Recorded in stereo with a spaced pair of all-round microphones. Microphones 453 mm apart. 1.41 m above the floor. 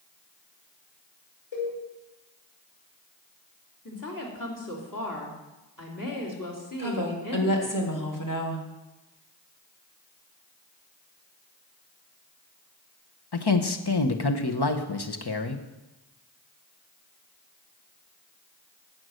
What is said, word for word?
Since I have come so far, I may as well see Cover the and let simmer half an hour. I can't stand a country life, Missus Carey.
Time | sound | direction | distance
1.5 | a cowbell | 85° left | 6 m
3.9 | a woman speaking | 45° left (ahead or behind) | 3 m
6.8 | a woman speaking | 45° left (ahead or behind) | 2 m
13.3 | a man speaking | 60° left (ahead or behind) | 1.0 m